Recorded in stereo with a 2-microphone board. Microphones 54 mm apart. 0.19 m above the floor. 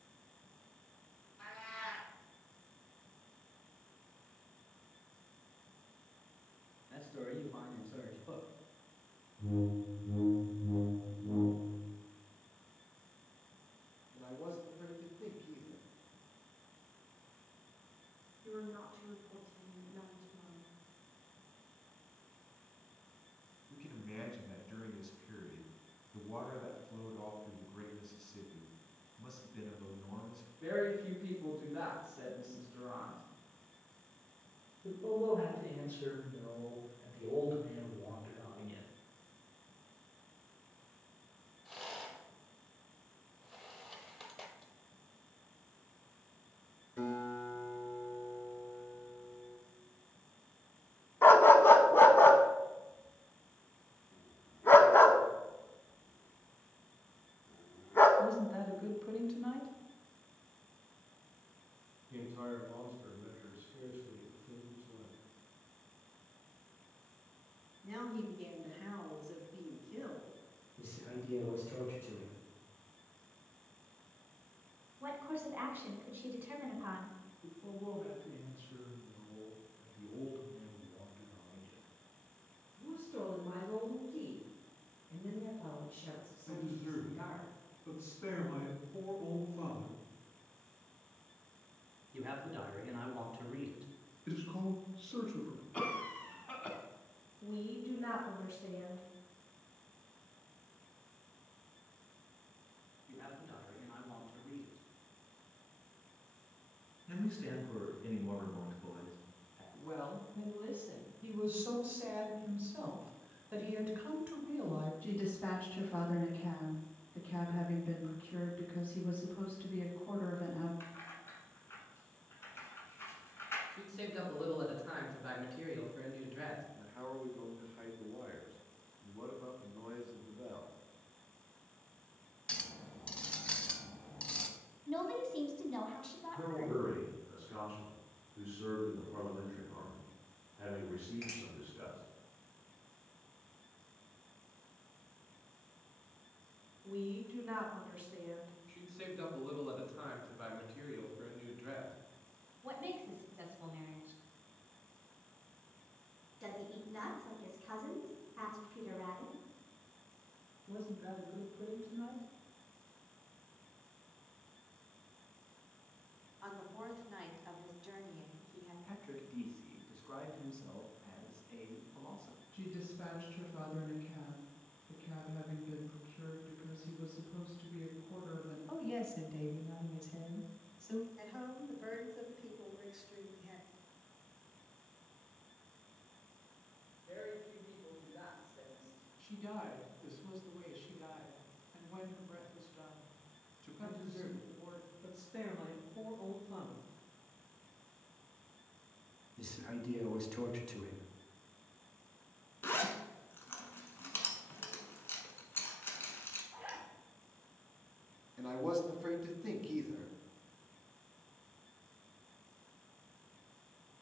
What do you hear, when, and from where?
1.4 s a cat meowing: 25° left (ahead or behind), 2 m
6.9 s a man speaking: 25° left (ahead or behind), 1.2 m
9.4 s a whoosh: 40° left (ahead or behind), 1.5 m
14.1 s a man speaking: 50° left (ahead or behind), 2 m
18.4 s a woman speaking: 25° right (ahead or behind), 2.5 m
23.7 s a man speaking: 10° left (ahead or behind), 1.4 m
30.6 s a woman speaking: 15° right (ahead or behind), 2 m
34.8 s a man speaking: 35° left (ahead or behind), 2.5 m
41.6 s a rattle: 10° left (ahead or behind), 0.9 m
47.0 s a guitar: 35° left (ahead or behind), 1.8 m
51.2 s a dog barking: 45° left (ahead or behind), 0.5 m
58.2 s a woman speaking: 15° left (ahead or behind), 1.2 m
62.1 s a man speaking: 35° right (ahead or behind), 1.2 m
67.8 s a woman speaking: centre (ahead or behind), 1.7 m
70.8 s a man speaking: 40° left (ahead or behind), 1.9 m
75.0 s a woman speaking: 35° right (ahead or behind), 1.5 m
77.4 s a man speaking: 30° left (ahead or behind), 1.8 m
82.8 s a woman speaking: 20° left (ahead or behind), 2.0 m
86.5 s a man speaking: 50° left (ahead or behind), 2.5 m
92.1 s a man speaking: 20° right (ahead or behind), 1.4 m
94.3 s a man speaking: 5° left (ahead or behind), 2.5 m
95.7 s a cough: 25° left (ahead or behind), 1.2 m
97.4 s a woman speaking: 60° left (ahead or behind), 2 m
103.1 s a man speaking: 25° left (ahead or behind), 1.8 m
107.1 s a man speaking: 30° left (ahead or behind), 2.5 m
109.7 s a woman speaking: 35° left (ahead or behind), 2.0 m
111.2 s a woman speaking: 25° right (ahead or behind), 1.2 m
115.0 s a woman speaking: 30° left (ahead or behind), 1.4 m
120.8 s keys jangling: 50° left (ahead or behind), 1.2 m
123.7 s a man speaking: centre (ahead or behind), 2.5 m
126.8 s a man speaking: 10° right (ahead or behind), 1.0 m
132.5 s a clink: 20° left (ahead or behind), 0.6 m
134.9 s a woman speaking: 15° left (ahead or behind), 1.0 m
136.3 s a man speaking: 20° right (ahead or behind), 2.5 m
141.2 s a finger snap: 10° left (ahead or behind), 3 m
146.8 s a woman speaking: 25° right (ahead or behind), 1.4 m
148.7 s a man speaking: centre (ahead or behind), 1.9 m
152.6 s a woman speaking: 35° right (ahead or behind), 1.3 m
156.4 s a woman speaking: 5° right (ahead or behind), 2.5 m
160.7 s a woman speaking: 45° right (ahead or behind), 3.5 m
166.4 s a woman speaking: 10° right (ahead or behind), 1.1 m
168.8 s a man speaking: 15° left (ahead or behind), 1.4 m
172.5 s a woman speaking: 30° left (ahead or behind), 2 m
178.7 s a woman speaking: 15° left (ahead or behind), 1.3 m
181.2 s a woman speaking: 5° right (ahead or behind), 1.1 m
187.1 s a woman speaking: 65° left (ahead or behind), 3 m
189.2 s a woman speaking: 5° left (ahead or behind), 1.6 m
193.8 s a man speaking: 5° left (ahead or behind), 3 m
199.4 s a man speaking: 10° left (ahead or behind), 1.0 m
202.6 s a zipper: 40° left (ahead or behind), 0.9 m
206.5 s a zipper: 25° right (ahead or behind), 1.1 m
208.4 s a man speaking: 10° right (ahead or behind), 1.1 m